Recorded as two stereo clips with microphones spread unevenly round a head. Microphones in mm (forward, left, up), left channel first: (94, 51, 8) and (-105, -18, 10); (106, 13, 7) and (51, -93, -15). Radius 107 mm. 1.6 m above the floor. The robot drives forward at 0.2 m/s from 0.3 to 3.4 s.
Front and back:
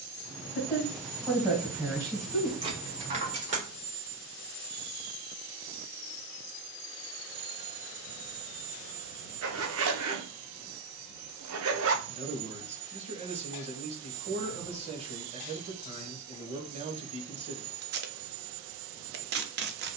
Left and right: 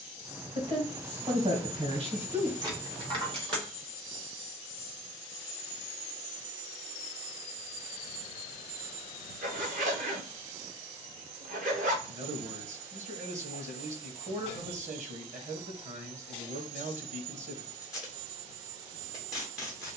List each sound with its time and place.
0.6 s a woman speaking: 70° right, 1.5 m; by 2.6 s 85° right, 1.4 m
2.6 s a dropped coin: 140° right, 0.9 m; by 3.6 s 150° right, 1.0 m
9.4 s a zipper: 135° right, 0.6 m
12.1 s a man speaking: 100° right, 0.9 m
17.8 s tape being pulled: 160° left, 0.5 m